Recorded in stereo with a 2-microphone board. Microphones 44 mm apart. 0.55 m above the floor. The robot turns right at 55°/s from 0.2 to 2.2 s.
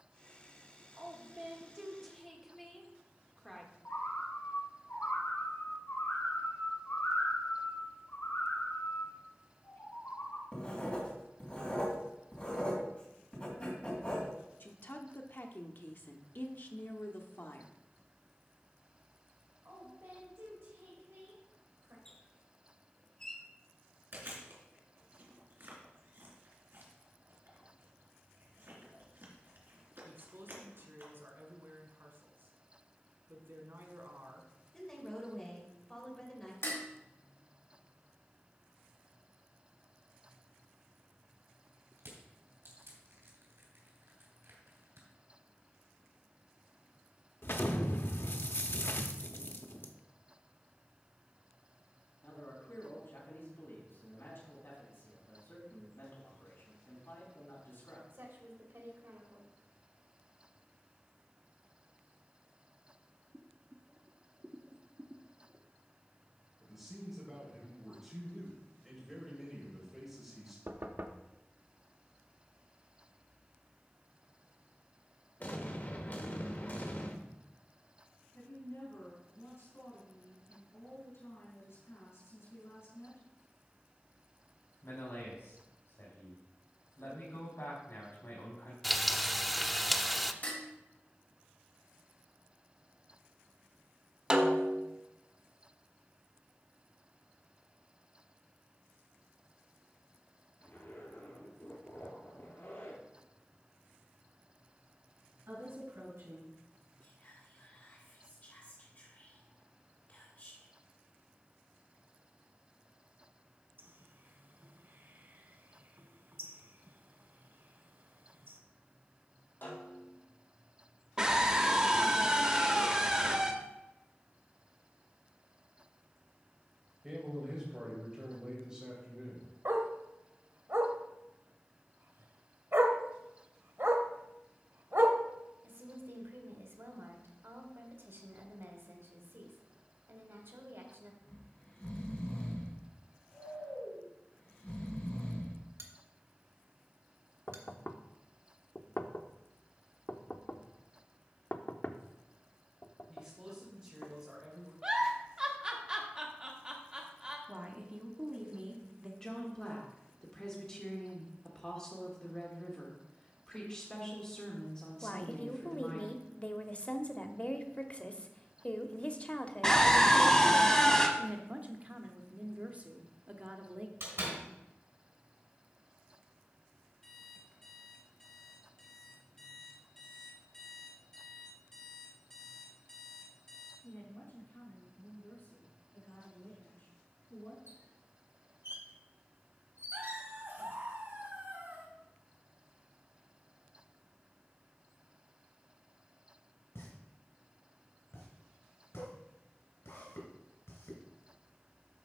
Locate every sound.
0.9 s a woman speaking: 65° right, 1.6 m; by 3.7 s 5° left, 1.6 m
3.9 s a bird: 80° left, 4.5 m
10.5 s writing: 30° left (ahead or behind), 3 m
14.6 s a woman speaking: 50° left (ahead or behind), 0.9 m
19.6 s a woman speaking: 70° right (ahead or behind), 2.5 m
22.1 s a squeak: 20° left (ahead or behind), 1.3 m
24.1 s chewing: 55° right (ahead or behind), 2.5 m
30.0 s a man speaking: 60° right (ahead or behind), 1.8 m
34.7 s a woman speaking: 15° left (ahead or behind), 2.5 m
36.6 s dishes clattering: 75° left (ahead or behind), 2 m
42.0 s crushing: 75° right (ahead or behind), 2.5 m
47.4 s an explosion: 60° left (ahead or behind), 0.7 m
52.2 s a man speaking: 70° left (ahead or behind), 4.5 m
58.1 s a woman speaking: 60° right (ahead or behind), 2 m
63.3 s boiling: 25° right (ahead or behind), 0.9 m
66.6 s a man speaking: 5° right (ahead or behind), 2.5 m
70.7 s knocking: 55° right (ahead or behind), 0.6 m
75.4 s an explosion: 45° left (ahead or behind), 1.3 m
78.3 s a woman speaking: 75° left (ahead or behind), 5 m
84.8 s a man speaking: 70° left (ahead or behind), 4.5 m
88.8 s frying: centre (ahead or behind), 0.5 m
90.4 s dishes clattering: 40° left (ahead or behind), 2.5 m
94.3 s a snare drum: 25° right (ahead or behind), 0.9 m
100.6 s a zipper: 70° left (ahead or behind), 2.5 m
105.5 s a woman speaking: 80° right, 5 m
107.0 s whispering: 50° left (ahead or behind), 2.0 m
113.8 s a bird: 60° right (ahead or behind), 0.9 m
119.6 s a snare drum: 65° left (ahead or behind), 4 m
121.2 s a scream: 15° right (ahead or behind), 1.2 m
127.0 s a man speaking: 15° right (ahead or behind), 2.5 m
129.7 s a dog barking: 70° right (ahead or behind), 1.0 m
135.6 s a woman speaking: 65° right (ahead or behind), 1.5 m
141.2 s snoring: 40° left (ahead or behind), 3 m
145.8 s a bell: 80° right, 1.1 m
147.5 s knocking: 50° left (ahead or behind), 0.6 m
153.1 s a man speaking: 20° right (ahead or behind), 2.5 m
154.8 s a giggle: 20° right (ahead or behind), 1.3 m
157.5 s a woman speaking: 30° right (ahead or behind), 1.3 m
159.2 s a woman speaking: 20° left (ahead or behind), 1.5 m
165.0 s a woman speaking: 30° left (ahead or behind), 0.8 m
169.6 s a scream: 15° left (ahead or behind), 1.1 m
171.2 s a woman speaking: 35° right (ahead or behind), 0.9 m
174.0 s a door slam: 75° right (ahead or behind), 3.5 m
177.0 s an alarm clock: 10° left (ahead or behind), 2.5 m
183.8 s a woman speaking: 65° left (ahead or behind), 5 m
187.7 s a squeak: 85° right, 1.5 m
189.9 s laughter: 65° right (ahead or behind), 3 m
196.8 s a pop: 90° left, 3 m